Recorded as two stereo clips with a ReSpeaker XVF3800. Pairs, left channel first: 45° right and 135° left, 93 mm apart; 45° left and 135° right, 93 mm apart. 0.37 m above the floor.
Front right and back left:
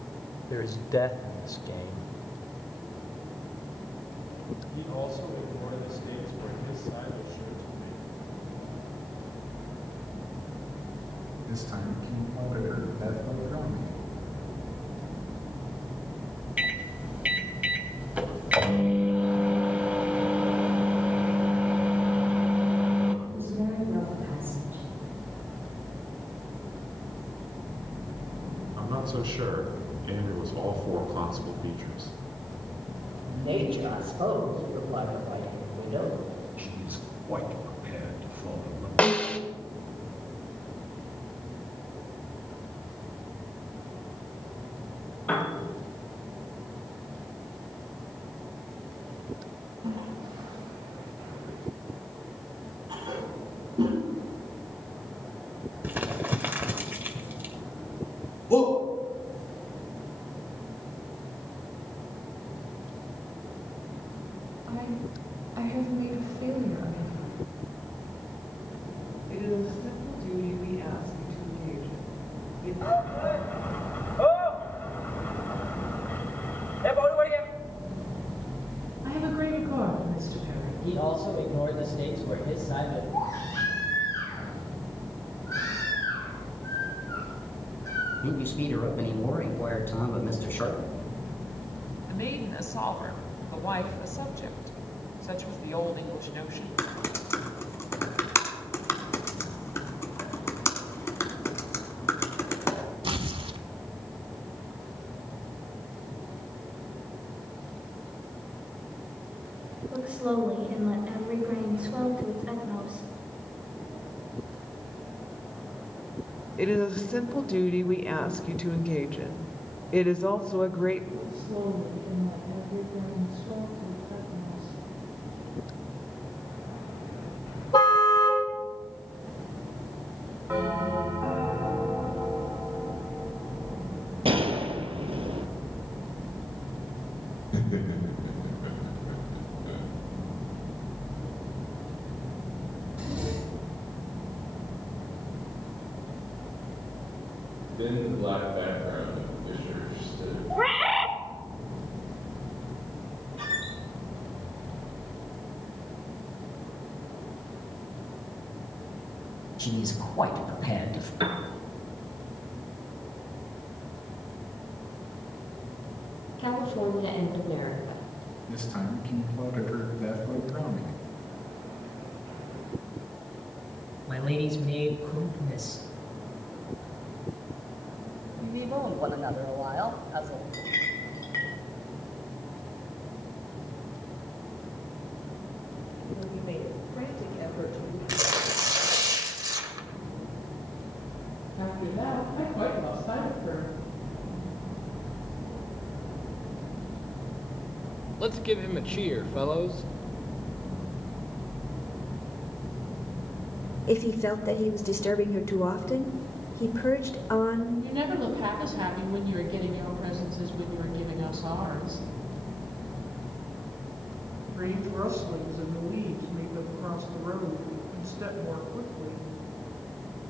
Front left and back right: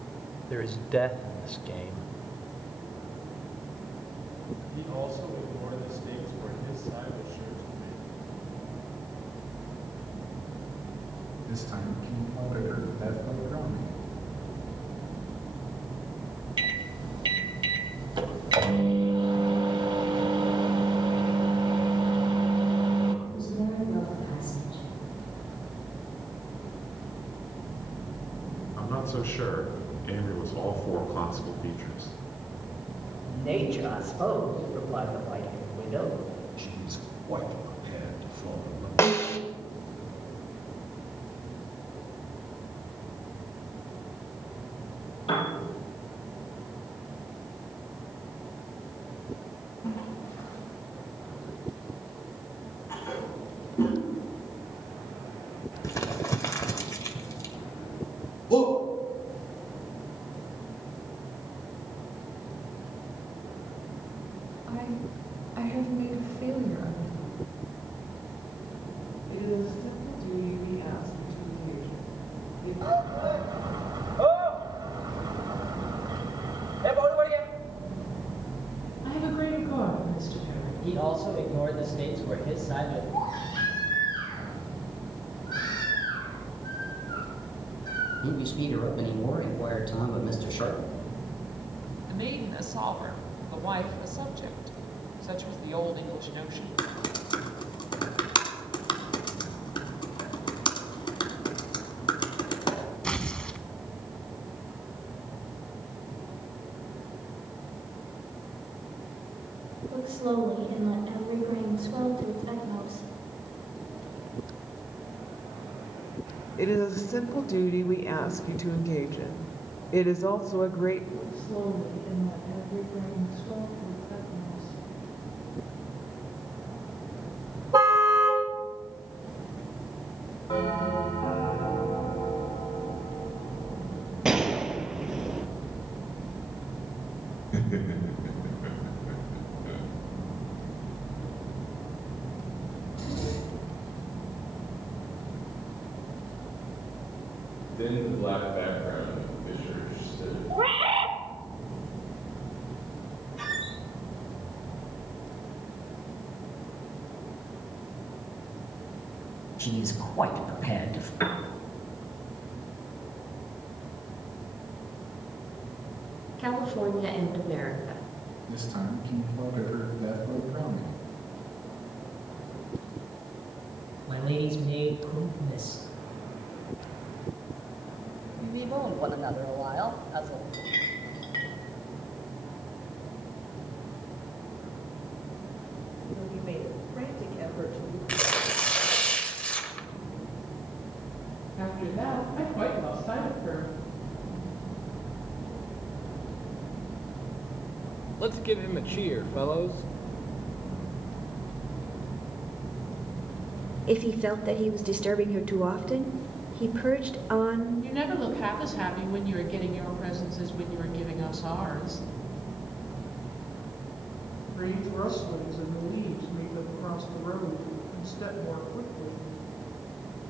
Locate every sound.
0.5 s a man speaking: 25° right, 1.0 m
4.7 s a man speaking: 85° right, 3.5 m
11.5 s a man speaking: straight behind, 5.5 m
16.6 s a microwave: 150° right, 1.5 m
23.2 s a woman speaking: 70° left, 8.5 m
28.8 s a man speaking: 105° left, 3.5 m
33.3 s a man speaking: 140° left, 10 m
36.6 s a man speaking: 155° right, 4 m
39.0 s a snare drum: 20° left, 1.1 m
45.3 s a piano: 25° left, 7.5 m
49.8 s a toilet flushing: 105° left, 9 m
55.8 s crumpling: 75° left, 1.5 m
58.5 s a shout: 20° left, 7.5 m
64.7 s a woman speaking: 175° left, 2 m
69.3 s a woman speaking: 30° left, 7 m
72.8 s a shout: 110° right, 1.4 m
79.0 s a woman speaking: 80° left, 5 m
80.8 s a man speaking: 40° right, 2.5 m
83.1 s a baby crying: 10° left, 9.5 m
88.2 s a man speaking: 20° left, 3 m
92.1 s a woman speaking: 100° right, 1.9 m
96.8 s typing on a keyboard: 15° left, 1.4 m
103.0 s tearing paper: 125° left, 0.8 m
109.9 s a woman speaking: 150° right, 4 m
116.6 s a woman speaking: 25° left, 1.0 m
121.1 s a woman speaking: 115° left, 5 m
127.7 s a car horn: 80° right, 7 m
130.5 s a bell: 70° left, 6 m
134.2 s a gunshot: 145° left, 1.3 m
137.5 s laughter: 15° right, 5 m
142.9 s a zipper: 60° left, 5 m
147.6 s a man speaking: 100° left, 9 m
150.5 s a bird: 135° right, 0.9 m
153.4 s a squeak: 135° left, 4.5 m
159.6 s a man speaking: 10° right, 3 m
161.2 s a piano: 105° left, 2.5 m
166.4 s a woman speaking: 40° right, 4.5 m
168.5 s a man speaking: 120° right, 4 m
174.1 s a man speaking: 135° right, 4.5 m
178.4 s a man speaking: 175° right, 1.7 m
180.5 s a clink: 5° left, 2 m
186.2 s a woman speaking: 70° right, 1.6 m
188.1 s tearing paper: 115° left, 1.5 m
191.6 s a woman speaking: 20° right, 6.5 m
198.2 s a man speaking: 20° left, 0.8 m
203.9 s a woman speaking: 70° right, 0.9 m
207.8 s a woman speaking: 135° left, 3 m
214.6 s a woman speaking: 80° left, 4.5 m